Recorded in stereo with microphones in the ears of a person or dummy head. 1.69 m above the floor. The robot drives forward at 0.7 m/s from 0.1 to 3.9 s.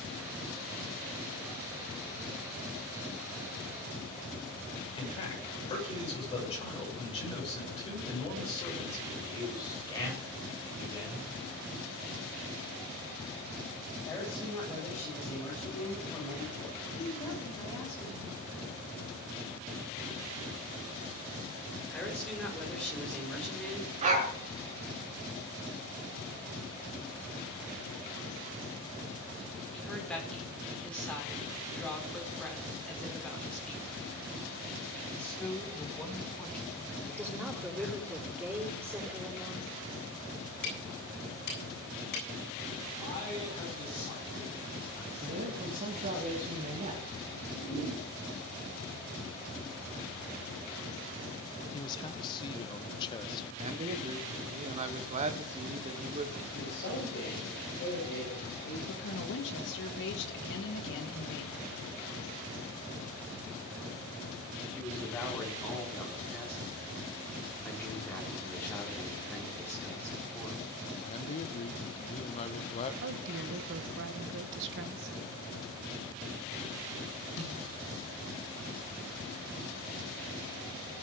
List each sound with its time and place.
5.0 s a man speaking: 30° left (ahead or behind), 6.5 m
9.2 s a man speaking: 15° left (ahead or behind), 8.5 m
14.0 s a man speaking: 10° left (ahead or behind), 7 m
16.9 s a woman speaking: 20° left (ahead or behind), 8 m
21.9 s a man speaking: 5° left (ahead or behind), 5.5 m
24.0 s a dog barking: 40° right (ahead or behind), 2.5 m
29.7 s a woman speaking: 5° left (ahead or behind), 4 m
35.1 s a man speaking: 5° left (ahead or behind), 2.5 m
37.2 s a woman speaking: 10° right (ahead or behind), 4.5 m
40.6 s hammering: 55° left (ahead or behind), 8 m
43.0 s a man speaking: 25° left (ahead or behind), 9.5 m
45.2 s a man speaking: 45° right (ahead or behind), 3 m
47.3 s a whoosh: 20° left (ahead or behind), 9 m
51.7 s a man speaking: 25° left (ahead or behind), 1.3 m
53.6 s a man speaking: 40° right (ahead or behind), 1.4 m
56.5 s a man speaking: 55° left (ahead or behind), 7 m
58.9 s a woman speaking: 75° left (ahead or behind), 2 m
64.8 s a man speaking: 10° left (ahead or behind), 4 m
71.0 s a man speaking: 35° left (ahead or behind), 0.7 m
73.0 s a woman speaking: 60° right (ahead or behind), 1.2 m
77.4 s a snare drum: 70° left (ahead or behind), 5.5 m